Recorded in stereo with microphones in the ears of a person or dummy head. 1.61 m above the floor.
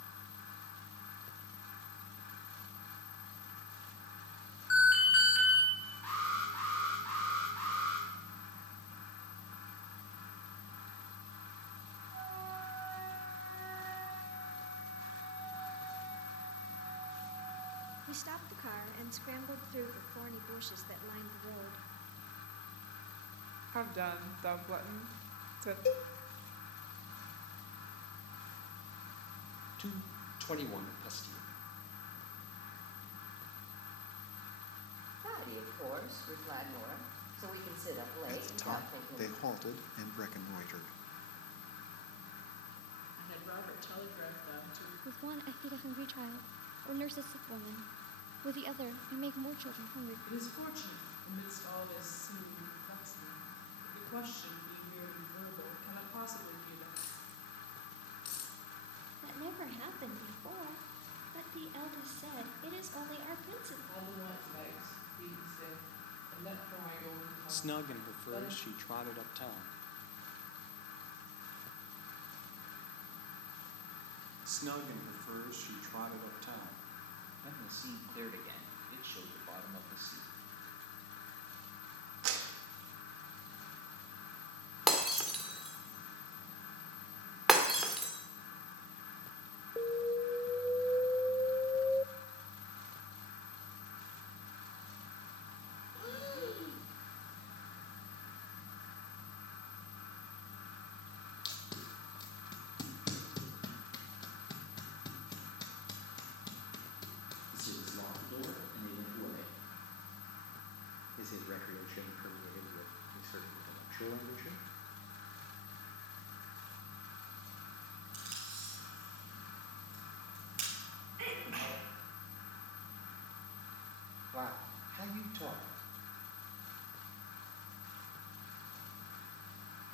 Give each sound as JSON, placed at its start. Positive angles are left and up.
{"t": 4.7, "sound": "an alarm", "side_deg": 70, "distance_m": 4.5}
{"t": 6.0, "sound": "an alarm", "side_deg": 10, "distance_m": 4.5}
{"t": 12.1, "sound": "a flute", "side_deg": -60, "distance_m": 2.0}
{"t": 18.1, "sound": "a woman speaking", "side_deg": -70, "distance_m": 1.0}
{"t": 23.7, "sound": "a woman speaking", "side_deg": -50, "distance_m": 0.9}
{"t": 25.9, "sound": "a cowbell", "side_deg": 55, "distance_m": 0.9}
{"t": 29.8, "sound": "a man speaking", "side_deg": 35, "distance_m": 1.8}
{"t": 35.2, "sound": "a woman speaking", "side_deg": -15, "distance_m": 2.0}
{"t": 38.3, "sound": "a man speaking", "side_deg": 65, "distance_m": 0.8}
{"t": 43.2, "sound": "a woman speaking", "side_deg": 90, "distance_m": 2.5}
{"t": 45.0, "sound": "a woman speaking", "side_deg": -45, "distance_m": 0.6}
{"t": 50.3, "sound": "a woman speaking", "side_deg": 70, "distance_m": 2.5}
{"t": 57.0, "sound": "a dropped coin", "side_deg": 55, "distance_m": 3.0}
{"t": 59.2, "sound": "a woman speaking", "side_deg": -35, "distance_m": 1.7}
{"t": 63.9, "sound": "a woman speaking", "side_deg": 15, "distance_m": 6.5}
{"t": 67.5, "sound": "a man speaking", "side_deg": 45, "distance_m": 0.9}
{"t": 74.5, "sound": "a man speaking", "side_deg": -65, "distance_m": 2.0}
{"t": 77.4, "sound": "a man speaking", "side_deg": -15, "distance_m": 2.5}
{"t": 82.2, "sound": "a clap", "side_deg": -65, "distance_m": 1.9}
{"t": 84.9, "sound": "breaking glass", "side_deg": 0, "distance_m": 2.0}
{"t": 89.8, "sound": "an alarm", "side_deg": 15, "distance_m": 1.2}
{"t": 96.0, "sound": "breathing", "side_deg": 30, "distance_m": 0.9}
{"t": 101.5, "sound": "tape being pulled", "side_deg": 25, "distance_m": 2.0}
{"t": 107.5, "sound": "a man speaking", "side_deg": 65, "distance_m": 3.0}
{"t": 111.2, "sound": "a man speaking", "side_deg": 70, "distance_m": 1.2}
{"t": 118.1, "sound": "tape being pulled", "side_deg": -40, "distance_m": 5.0}
{"t": 121.2, "sound": "a sneeze", "side_deg": -75, "distance_m": 5.0}
{"t": 124.3, "sound": "a man speaking", "side_deg": -15, "distance_m": 3.5}